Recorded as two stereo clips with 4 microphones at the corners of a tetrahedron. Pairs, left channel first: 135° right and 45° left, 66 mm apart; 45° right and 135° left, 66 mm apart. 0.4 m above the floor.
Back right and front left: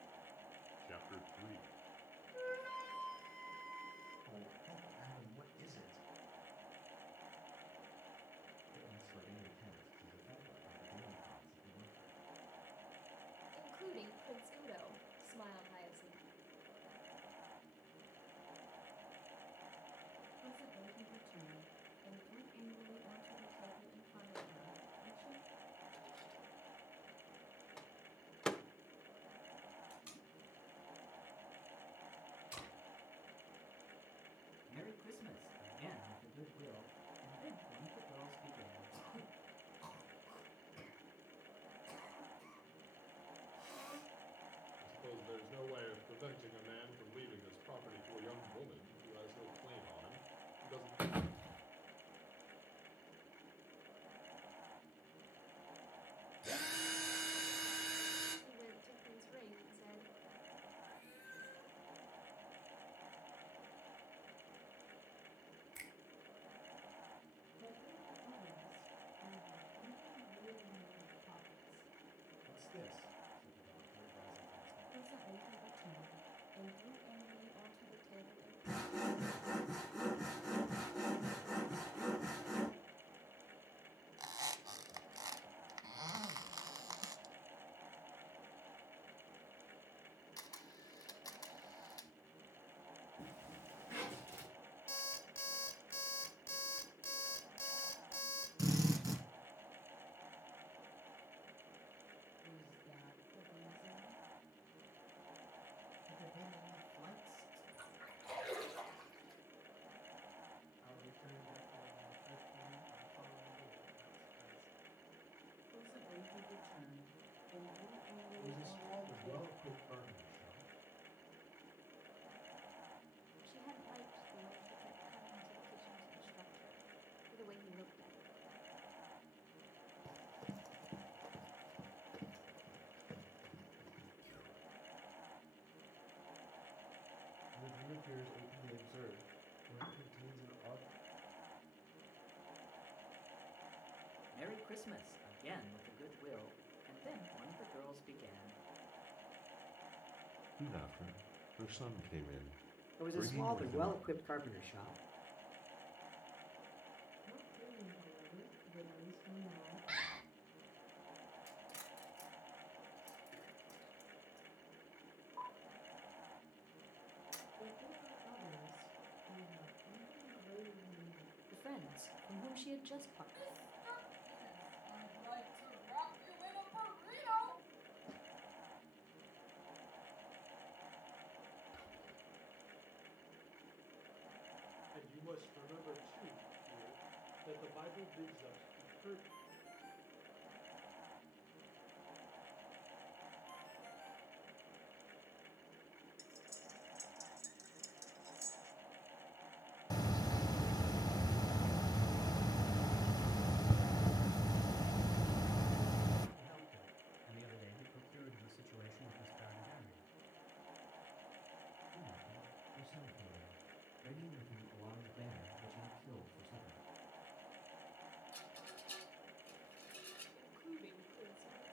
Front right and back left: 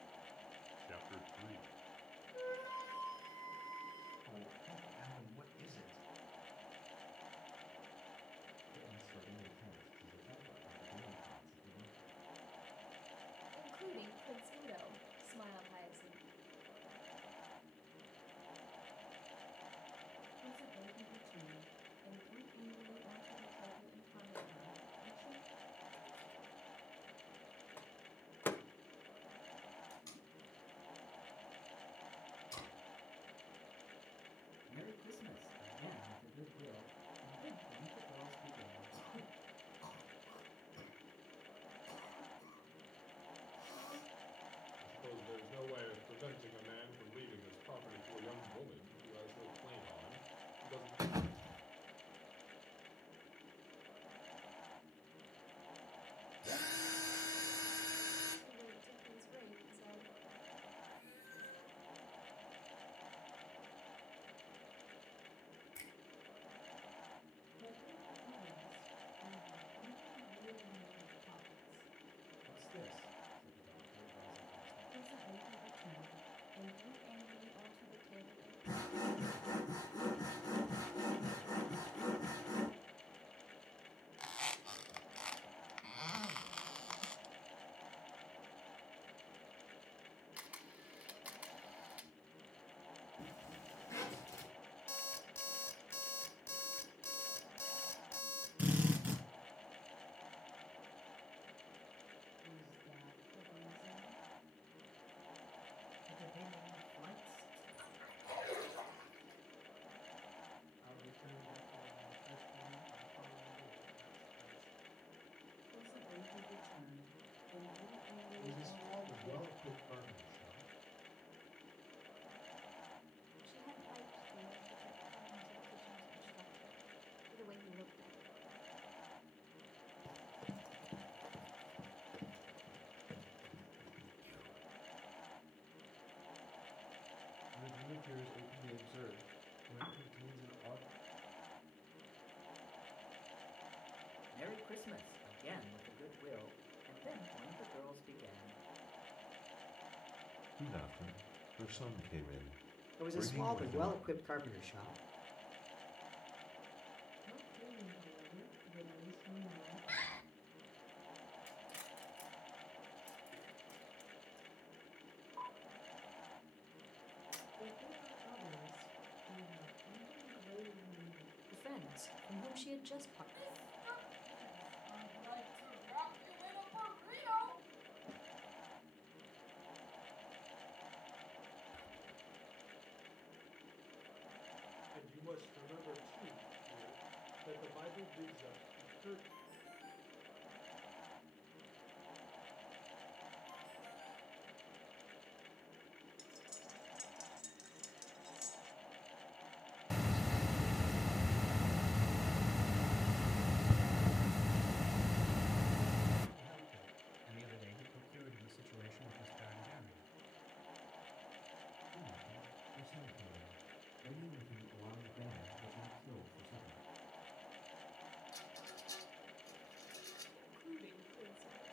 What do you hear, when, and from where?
0.8 s a man speaking: 175° right, 1.1 m
2.3 s a flute: 30° right, 6.5 m
4.3 s a man speaking: 25° left, 2.5 m
8.7 s a man speaking: 30° right, 4 m
13.6 s a woman speaking: 120° left, 2.0 m
20.4 s a woman speaking: 20° right, 4 m
24.4 s a microwave: 60° right, 0.6 m
29.9 s tape being pulled: 25° right, 3 m
34.7 s a man speaking: 45° right, 3.5 m
38.9 s throat clearing: 45° right, 2.5 m
44.8 s a man speaking: straight ahead, 1.5 m
51.0 s a thud: 110° left, 0.6 m
56.4 s a drill: 40° right, 6.5 m
58.5 s a woman speaking: 65° right, 1.4 m
60.9 s a cat meowing: 10° right, 6.5 m
65.8 s a finger snap: 45° right, 1.9 m
67.6 s a woman speaking: 10° right, 4 m
72.5 s a man speaking: 45° right, 5 m
74.9 s a woman speaking: 65° left, 2.5 m
78.6 s sawing: 40° right, 6.5 m
84.2 s a squeak: 30° left, 0.5 m
90.4 s a camera shutter: 155° right, 0.7 m
93.2 s a zipper: 5° right, 5.5 m
94.9 s an alarm clock: 90° right, 1.3 m
98.6 s a drill: 70° left, 2.5 m
102.4 s a woman speaking: 25° right, 8 m
106.1 s a man speaking: 70° left, 3 m
107.7 s a splash: 45° right, 7.5 m
110.8 s a man speaking: 30° right, 3 m
115.7 s a woman speaking: 25° right, 6.5 m
118.4 s a man speaking: 15° right, 8 m
123.4 s a woman speaking: 90° left, 0.8 m
130.1 s running footsteps: 40° left, 0.8 m; by 134.1 s 90° left, 3 m
134.2 s whispering: 175° right, 1.6 m
137.5 s a man speaking: 55° left, 2 m
139.8 s a piano: 160° right, 0.6 m
144.3 s a man speaking: 65° right, 1.2 m
150.6 s a man speaking: 10° left, 0.8 m
153.0 s a man speaking: 120° right, 1.1 m
157.2 s a woman speaking: 35° left, 2 m
159.9 s a bird: 10° right, 0.6 m
161.5 s a crack: 85° left, 3 m
167.6 s a woman speaking: 55° left, 3 m
171.5 s a woman speaking: 50° left, 1.0 m
173.3 s a shout: 90° left, 3.5 m
178.1 s a snare drum: 65° left, 2.5 m
181.7 s whispering: 55° right, 1.6 m
184.9 s a woman speaking: 85° left, 1.4 m
189.3 s a ringtone: 25° right, 8.5 m
196.2 s cutlery clinking: 60° left, 0.7 m
199.9 s a hiss: 135° right, 0.9 m
206.4 s a man speaking: 135° right, 1.3 m
211.9 s a man speaking: 25° right, 3 m
218.3 s a rattle: 70° right, 1.7 m
220.3 s a woman speaking: 95° left, 1.4 m